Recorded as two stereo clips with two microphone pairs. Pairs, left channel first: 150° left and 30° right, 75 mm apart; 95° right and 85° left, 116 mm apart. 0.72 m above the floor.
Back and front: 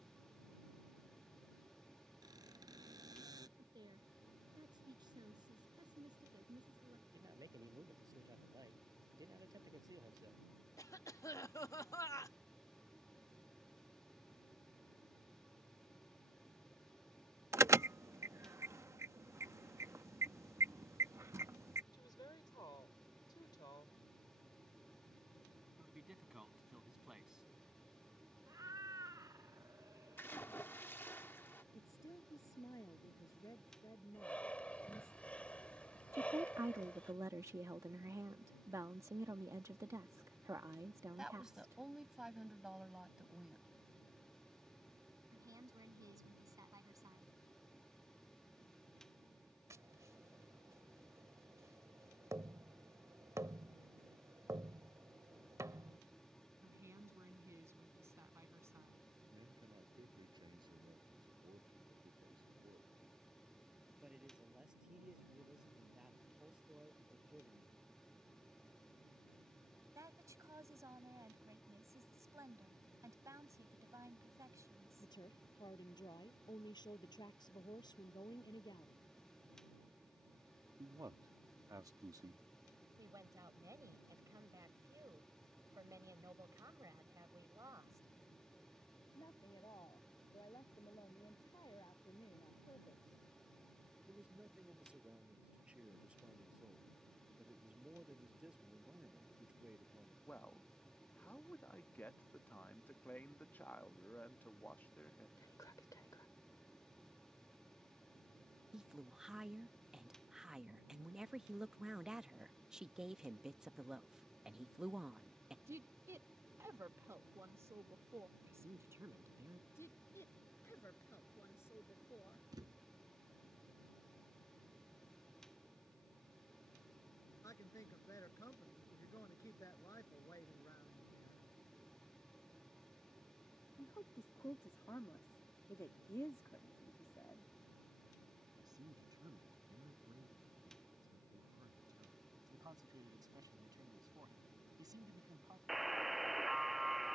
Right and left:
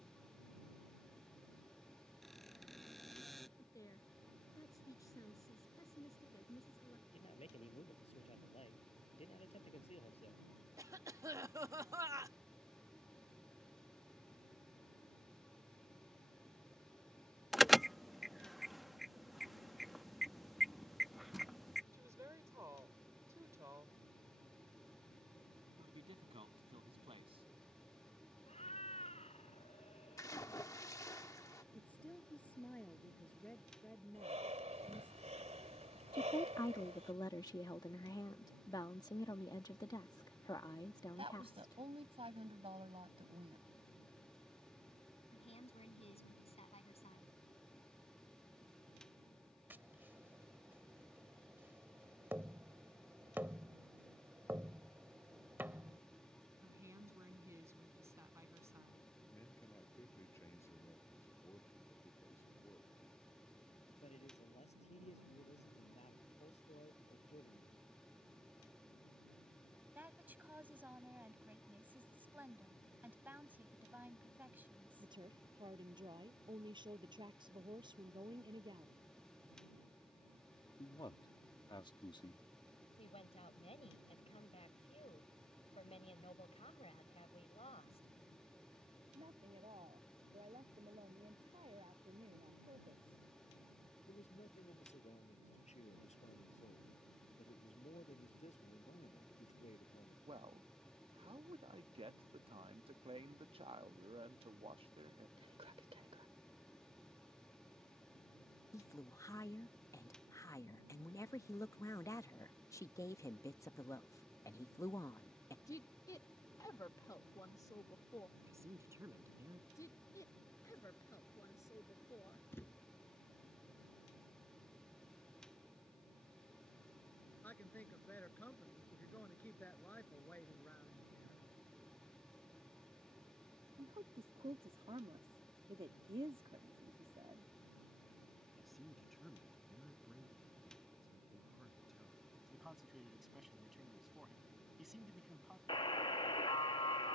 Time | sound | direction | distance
2.2 | a squeak | 5° right | ?
3.6 | a woman speaking | 35° right | ?
7.1 | a man speaking | 65° right | ?
10.8 | a cough | 140° left | ?
17.5 | an alarm | 5° right | ?
21.9 | a woman speaking | 150° left | ?
25.8 | a man speaking | 50° left | ?
28.5 | a cat meowing | 75° right | ?
30.2 | a splash | 155° right | ?
31.7 | a woman speaking | 175° right | ?
34.1 | breathing | 75° left | ?
36.1 | a woman speaking | 55° right | ?
41.2 | a woman speaking | 50° left | ?
45.3 | a woman speaking | 65° right | ?
49.7 | tapping | 15° left | ?
56.6 | a woman speaking | 20° left | ?
59.3 | a man speaking | 25° right | ?
64.0 | a man speaking | 110° right | ?
70.0 | a woman speaking | 10° left | ?
75.0 | a woman speaking | 135° left | ?
80.8 | a man speaking | 55° right | ?
83.0 | a woman speaking | 70° right | ?
89.2 | a woman speaking | 120° left | ?
94.1 | a man speaking | 105° right | ?
100.2 | a man speaking | 85° left | ?
105.4 | whispering | 115° left | ?
108.7 | a woman speaking | 100° right | ?
115.7 | a woman speaking | 55° right | ?
118.4 | a woman speaking | 20° left | ?
119.8 | a woman speaking | 160° right | ?
122.5 | a thud | 25° right | ?
127.4 | a man speaking | 170° right | ?
133.8 | a woman speaking | 110° left | ?
138.5 | a woman speaking | 5° right | ?
142.4 | a man speaking | 5° right | ?
145.7 | a buzzer | 115° right | ?